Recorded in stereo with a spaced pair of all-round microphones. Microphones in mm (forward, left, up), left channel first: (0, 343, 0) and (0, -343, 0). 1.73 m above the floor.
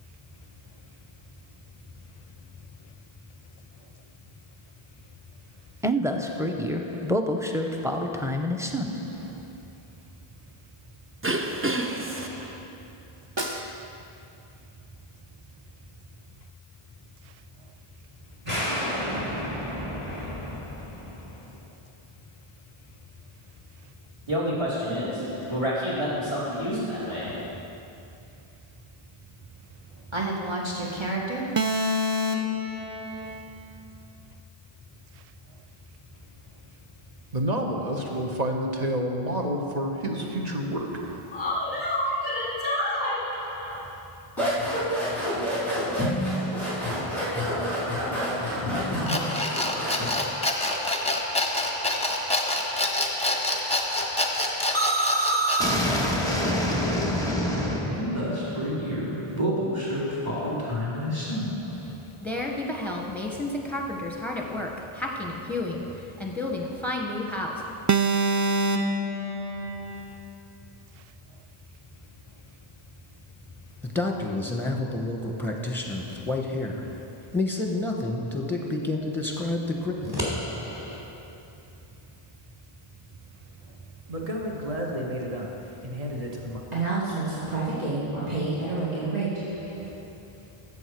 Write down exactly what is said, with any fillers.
And thus, for a year, Bobo served Father Time and his son. The only question is, will Rakeen let himself be used that way? I have watched your character. The novelist will find the tale model for his future work. Oh no, I'm gonna die! Thus, for a year, Bobo served Father Time and his son. There he beheld masons and carpenters hard at work, hacking, hewing, and building a fine new house. The doctor was an affable local practitioner with white hair, and he said nothing until Dick began to describe the grip. Montgomery gladly made it up and handed it to the monk. Announcements of private game are paid at a regular rate.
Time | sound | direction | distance
5.8 | a man speaking | 5° right (ahead or behind) | 0.8 m
11.2 | throat clearing | 20° right (ahead or behind) | 0.6 m
13.4 | a snare drum | 40° right (ahead or behind) | 0.9 m
18.4 | an explosion | 65° right (ahead or behind) | 4 m
24.3 | a man speaking | 50° right (ahead or behind) | 4.5 m
30.1 | a woman speaking | 40° right (ahead or behind) | 2.5 m
31.6 | an alarm | 50° right (ahead or behind) | 0.9 m
37.3 | a man speaking | 75° right (ahead or behind) | 1.3 m
41.3 | a woman speaking | 20° left (ahead or behind) | 4.5 m
44.4 | scissors | 5° left (ahead or behind) | 4.5 m
49.1 | an alarm clock | 10° left (ahead or behind) | 1.0 m
54.8 | an explosion | 5° left (ahead or behind) | 1.2 m
57.9 | a man speaking | 30° right (ahead or behind) | 4 m
62.2 | a woman speaking | centre (ahead or behind) | 1.4 m
67.9 | an alarm | 25° right (ahead or behind) | 0.6 m
73.8 | a man speaking | 5° left (ahead or behind) | 1.3 m
80.0 | scissors | 35° right (ahead or behind) | 3.5 m
84.1 | a man speaking | 60° right (ahead or behind) | 1.4 m
86.7 | a woman speaking | 75° right (ahead or behind) | 2.5 m